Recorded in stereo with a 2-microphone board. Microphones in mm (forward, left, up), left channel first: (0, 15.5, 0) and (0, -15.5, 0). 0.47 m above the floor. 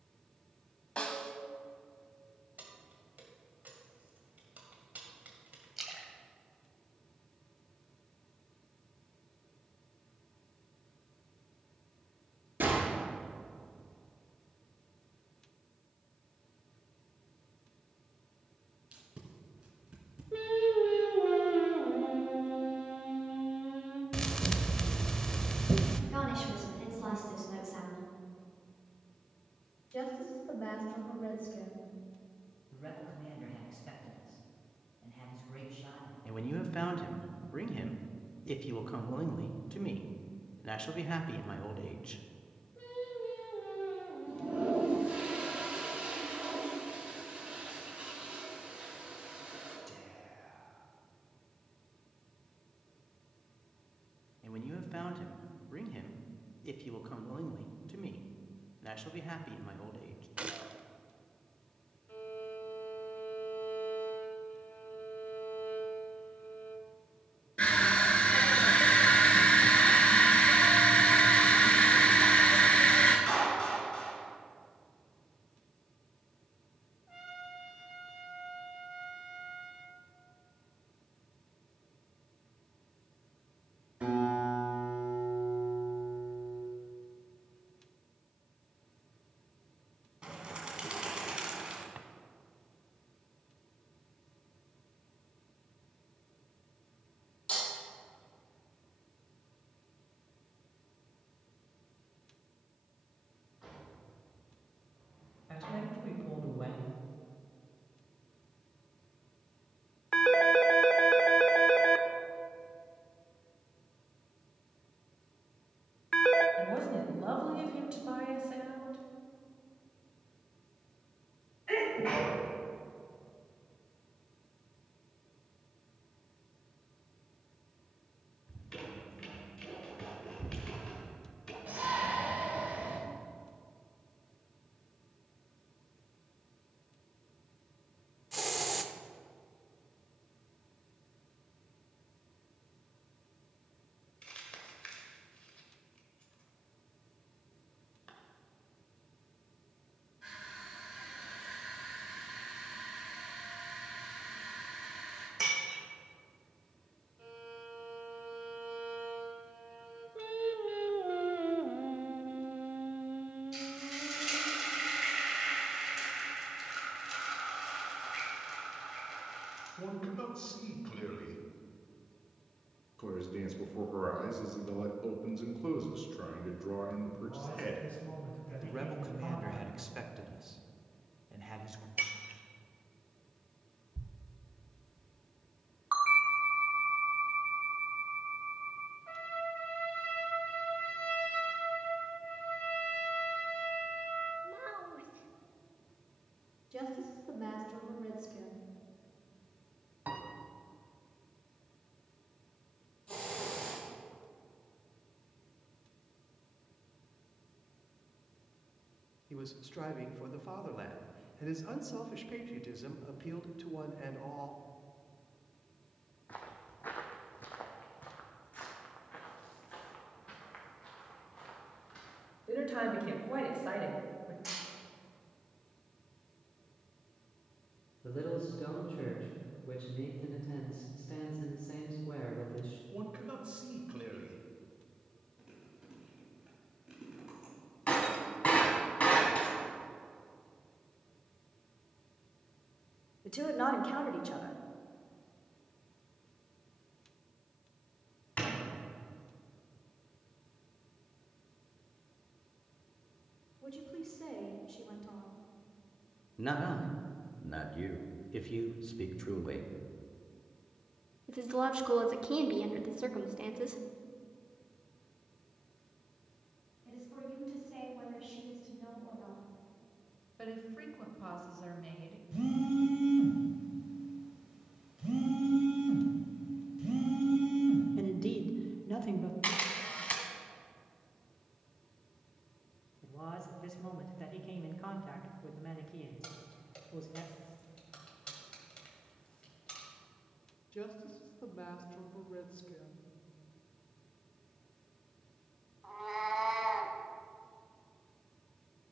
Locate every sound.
1.0 s a snare drum: 35° left (ahead or behind), 1.1 m
2.6 s keys jangling: 60° right (ahead or behind), 1.8 m
5.8 s a splash: 10° right (ahead or behind), 1.4 m
12.6 s a gunshot: 80° right, 2 m
18.9 s tape being pulled: 30° right (ahead or behind), 2.5 m
20.3 s singing: 35° right (ahead or behind), 1.7 m
24.1 s a thud: 25° left (ahead or behind), 0.6 m
26.1 s a woman speaking: 15° right (ahead or behind), 4.5 m
29.9 s a woman speaking: 65° left (ahead or behind), 2.5 m
32.7 s a man speaking: 15° left (ahead or behind), 2 m
36.2 s a man speaking: 30° left (ahead or behind), 0.8 m
42.8 s singing: 45° left (ahead or behind), 2 m
44.3 s a toilet flushing: 30° right (ahead or behind), 3 m
49.9 s whispering: centre (ahead or behind), 1.6 m
54.4 s a man speaking: 20° left (ahead or behind), 0.7 m
60.4 s a gunshot: 40° right (ahead or behind), 0.5 m
62.1 s a violin: 80° left, 0.6 m
67.6 s crushing: 35° left (ahead or behind), 1.2 m
73.3 s a clap: 30° left (ahead or behind), 4 m
77.1 s a trumpet: 10° right (ahead or behind), 1.2 m
84.0 s a guitar: 40° right (ahead or behind), 3.5 m
90.2 s a bird: 30° right (ahead or behind), 1.4 m
92.0 s a drawer: 50° right (ahead or behind), 0.6 m
97.5 s breaking glass: 30° left (ahead or behind), 4.5 m
103.6 s a drawer: 5° right (ahead or behind), 4.5 m
105.5 s a woman speaking: 15° left (ahead or behind), 2 m
110.1 s a phone ringing: 30° left (ahead or behind), 0.6 m
116.6 s a woman speaking: 35° right (ahead or behind), 2.5 m
121.7 s a sneeze: 30° left (ahead or behind), 3 m
128.5 s a squeak: 25° left (ahead or behind), 4 m
131.7 s a shout: 60° right (ahead or behind), 1.9 m
138.3 s a hiss: centre (ahead or behind), 0.6 m
144.2 s crumpling: 35° left (ahead or behind), 1.6 m
150.2 s crushing: 5° right (ahead or behind), 3 m
155.4 s breaking glass: 10° right (ahead or behind), 4 m
157.2 s a violin: 30° right (ahead or behind), 2.5 m
160.2 s singing: 60° right (ahead or behind), 0.5 m
163.5 s frying: 10° right (ahead or behind), 2.5 m
169.8 s a man speaking: 20° left (ahead or behind), 1.7 m
173.0 s a man speaking: 10° right (ahead or behind), 0.9 m
177.1 s a man speaking: 40° left (ahead or behind), 4 m
178.6 s a man speaking: 15° right (ahead or behind), 1.0 m
182.0 s breaking glass: 70° right (ahead or behind), 1.0 m
184.0 s a thud: 45° right (ahead or behind), 0.6 m
185.9 s a bell: 45° right (ahead or behind), 1.1 m
189.1 s a trumpet: 55° left (ahead or behind), 1.7 m
194.4 s a child speaking: 65° right (ahead or behind), 0.8 m
196.7 s a woman speaking: 30° right (ahead or behind), 1.4 m
200.1 s a piano: 65° right (ahead or behind), 1.5 m
203.1 s a hiss: 20° left (ahead or behind), 4 m
209.3 s a man speaking: 5° right (ahead or behind), 0.9 m
216.3 s footsteps: 55° left (ahead or behind), 1.2 m; by 222.4 s 20° left (ahead or behind), 5 m
222.5 s a woman speaking: 40° right (ahead or behind), 2 m
224.4 s a camera shutter: 10° right (ahead or behind), 4.5 m
228.0 s a man speaking: 35° left (ahead or behind), 1.3 m
232.9 s a man speaking: 35° right (ahead or behind), 1.5 m
235.4 s chewing: 25° right (ahead or behind), 3.5 m
237.9 s breaking glass: 40° left (ahead or behind), 1.8 m
243.2 s a woman speaking: 30° left (ahead or behind), 1.0 m
248.4 s a clap: 50° left (ahead or behind), 3 m
253.6 s a woman speaking: 10° left (ahead or behind), 1.1 m
256.4 s a man speaking: 20° left (ahead or behind), 0.8 m
261.3 s a woman speaking: 30° right (ahead or behind), 0.8 m
266.9 s a woman speaking: 10° right (ahead or behind), 4.5 m
270.4 s a woman speaking: 10° left (ahead or behind), 1.6 m
272.3 s a phone buzzing: 25° right (ahead or behind), 1.9 m
278.0 s a man speaking: 20° left (ahead or behind), 0.8 m
279.4 s a camera shutter: 55° left (ahead or behind), 1.2 m
283.0 s a man speaking: 20° left (ahead or behind), 0.8 m
286.2 s keys jangling: 35° left (ahead or behind), 1.8 m
290.7 s a woman speaking: 40° left (ahead or behind), 1.0 m
295.8 s a cat meowing: 5° right (ahead or behind), 1.2 m